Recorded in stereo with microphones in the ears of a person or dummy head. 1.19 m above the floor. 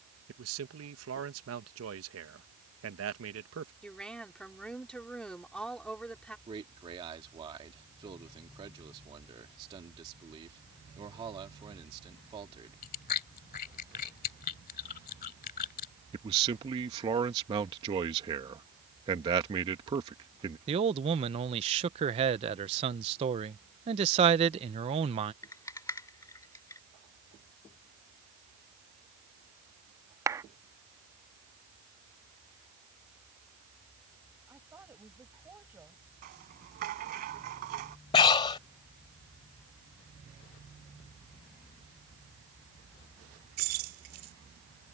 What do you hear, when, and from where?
0.3 s a man speaking: 75° right (ahead or behind)
3.8 s a woman speaking: 5° left (ahead or behind)
6.5 s a man speaking: 30° right (ahead or behind)
12.8 s chewing: 55° left (ahead or behind)
16.1 s a man speaking: 30° right (ahead or behind)
20.7 s a man speaking: 30° right (ahead or behind)
25.4 s a rattle: 20° left (ahead or behind)
30.3 s a clap: 20° right (ahead or behind)
34.5 s a woman speaking: 10° right (ahead or behind)
36.2 s a rattle: 50° right (ahead or behind)
38.1 s breathing: 30° left (ahead or behind)
43.6 s keys jangling: 55° right (ahead or behind)